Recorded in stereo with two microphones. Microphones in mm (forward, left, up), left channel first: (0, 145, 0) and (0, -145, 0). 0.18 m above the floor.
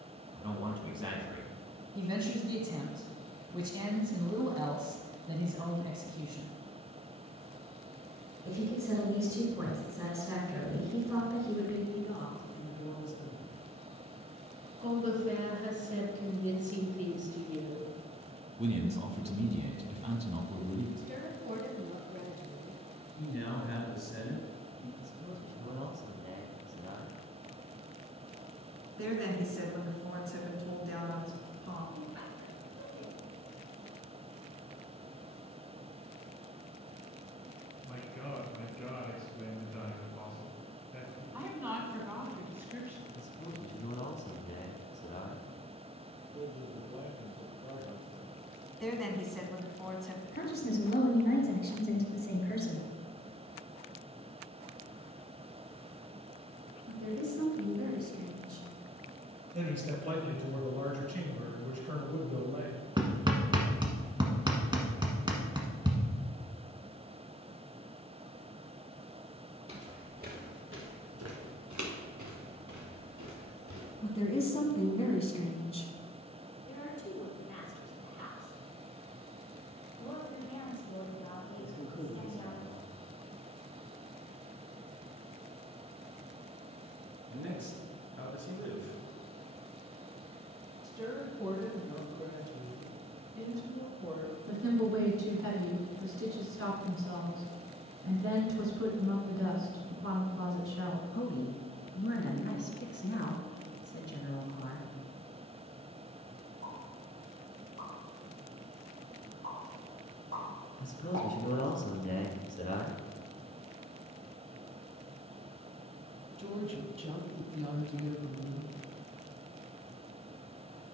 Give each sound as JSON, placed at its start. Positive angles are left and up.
{"t": 0.4, "sound": "a man speaking", "side_deg": -15, "distance_m": 1.8}
{"t": 1.9, "sound": "a man speaking", "side_deg": -15, "distance_m": 1.1}
{"t": 8.4, "sound": "a woman speaking", "side_deg": -10, "distance_m": 2.0}
{"t": 11.9, "sound": "a woman speaking", "side_deg": 50, "distance_m": 2.5}
{"t": 14.8, "sound": "a woman speaking", "side_deg": -25, "distance_m": 2.5}
{"t": 18.6, "sound": "a man speaking", "side_deg": -20, "distance_m": 1.1}
{"t": 21.0, "sound": "a woman speaking", "side_deg": -30, "distance_m": 1.3}
{"t": 23.2, "sound": "a man speaking", "side_deg": 40, "distance_m": 2.5}
{"t": 25.0, "sound": "a man speaking", "side_deg": -25, "distance_m": 1.2}
{"t": 29.0, "sound": "a woman speaking", "side_deg": -50, "distance_m": 2.5}
{"t": 31.9, "sound": "a woman speaking", "side_deg": -65, "distance_m": 3.5}
{"t": 37.9, "sound": "a man speaking", "side_deg": 5, "distance_m": 2.0}
{"t": 41.3, "sound": "a woman speaking", "side_deg": -5, "distance_m": 1.6}
{"t": 43.1, "sound": "a man speaking", "side_deg": 25, "distance_m": 1.1}
{"t": 46.3, "sound": "a man speaking", "side_deg": -15, "distance_m": 1.4}
{"t": 48.8, "sound": "a woman speaking", "side_deg": 0, "distance_m": 1.5}
{"t": 50.3, "sound": "a woman speaking", "side_deg": 35, "distance_m": 1.6}
{"t": 56.9, "sound": "a woman speaking", "side_deg": -55, "distance_m": 2.5}
{"t": 59.5, "sound": "a man speaking", "side_deg": -25, "distance_m": 3.0}
{"t": 63.0, "sound": "hammering", "side_deg": -15, "distance_m": 1.3}
{"t": 69.7, "sound": "footsteps", "side_deg": -20, "distance_m": 2.5}
{"t": 74.0, "sound": "a woman speaking", "side_deg": 20, "distance_m": 1.3}
{"t": 76.7, "sound": "a woman speaking", "side_deg": 35, "distance_m": 3.0}
{"t": 80.0, "sound": "a woman speaking", "side_deg": 20, "distance_m": 2.0}
{"t": 81.6, "sound": "a man speaking", "side_deg": 10, "distance_m": 2.5}
{"t": 87.3, "sound": "a man speaking", "side_deg": -40, "distance_m": 2.5}
{"t": 90.8, "sound": "a woman speaking", "side_deg": -15, "distance_m": 1.6}
{"t": 94.5, "sound": "a woman speaking", "side_deg": -50, "distance_m": 1.7}
{"t": 101.1, "sound": "a woman speaking", "side_deg": 40, "distance_m": 1.7}
{"t": 106.6, "sound": "a pop", "side_deg": -55, "distance_m": 4.0}
{"t": 110.8, "sound": "a man speaking", "side_deg": 25, "distance_m": 1.5}
{"t": 116.4, "sound": "a woman speaking", "side_deg": -20, "distance_m": 1.2}